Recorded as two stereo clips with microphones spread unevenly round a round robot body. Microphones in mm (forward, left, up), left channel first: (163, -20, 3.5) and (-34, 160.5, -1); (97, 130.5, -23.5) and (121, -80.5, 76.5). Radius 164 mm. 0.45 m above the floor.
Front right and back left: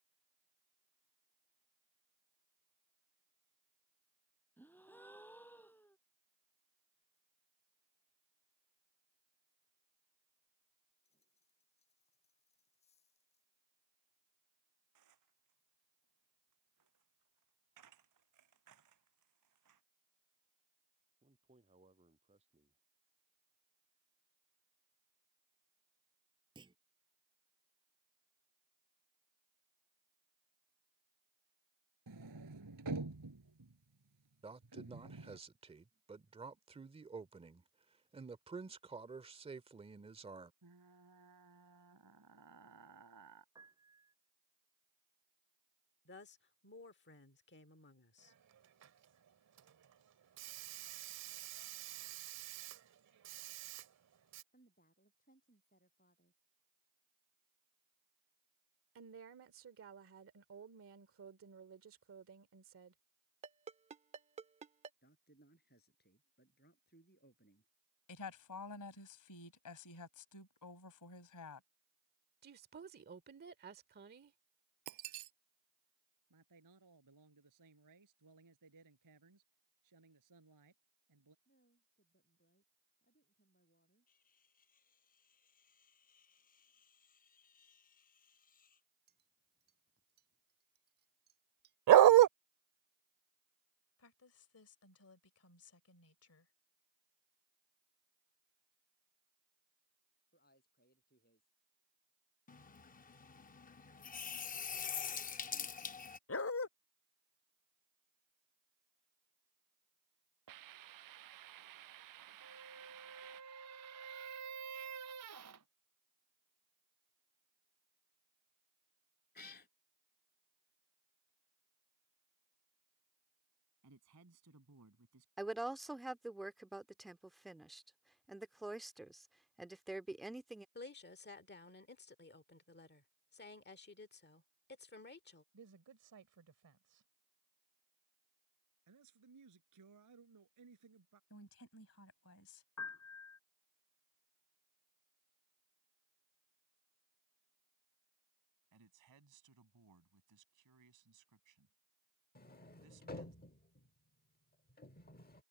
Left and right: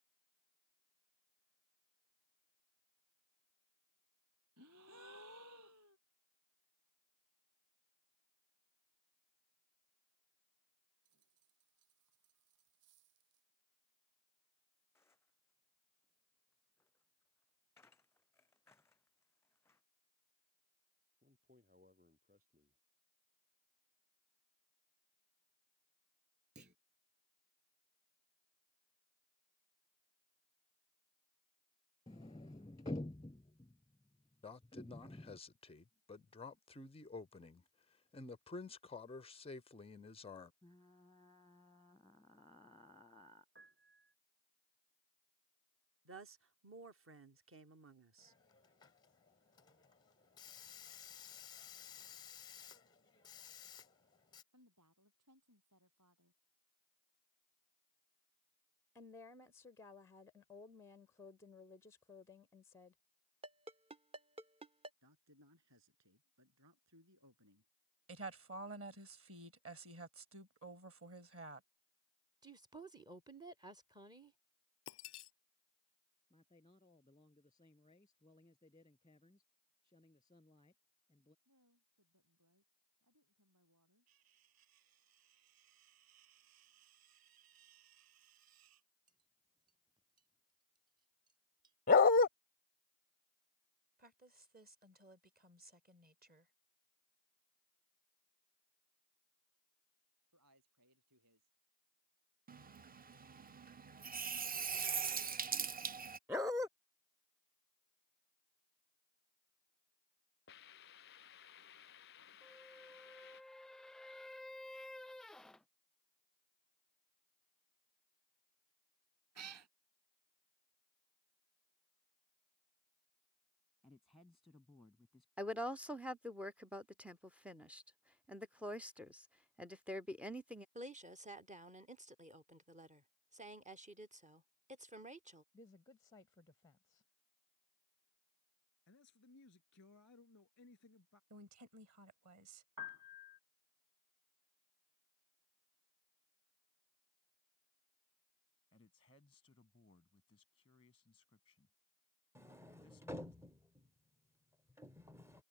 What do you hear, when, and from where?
4.6 s a gasp: 125° right
11.1 s a dropped coin: 115° right
14.9 s dishes clattering: straight behind
21.2 s a man speaking: 150° right
26.6 s a clunk: 145° right
32.1 s a sliding door: 175° left
34.4 s a man speaking: 75° left
40.6 s frying: 175° left
43.5 s a piano: 140° right
46.0 s a woman speaking: 60° right
48.2 s a hiss: 155° left
54.5 s a woman speaking: 110° right
59.0 s a woman speaking: 145° left
63.4 s a ringtone: 175° right
65.0 s a man speaking: 105° right
68.1 s a woman speaking: 55° right
72.4 s a woman speaking: 175° right
74.9 s breaking glass: 135° left
76.3 s a man speaking: 170° left
81.5 s a woman speaking: 110° right
84.1 s cutlery clinking: 110° right
89.1 s a clink: 160° right
91.9 s a dog barking: 140° left
94.0 s a woman speaking: 25° right
100.3 s a man speaking: 105° right
102.5 s a running tap: 15° right
106.3 s a dog barking: 5° right
110.5 s a hiss: 150° left
112.4 s a squeak: 175° right
119.3 s a cat meowing: 105° right
123.8 s a man speaking: straight behind
125.4 s a woman speaking: 45° left
130.8 s a woman speaking: 10° right
135.5 s a man speaking: 160° left
138.9 s a man speaking: 130° left
141.3 s a woman speaking: 90° right
142.8 s a piano: 90° right
148.7 s a man speaking: 155° left
152.3 s a sliding door: 10° left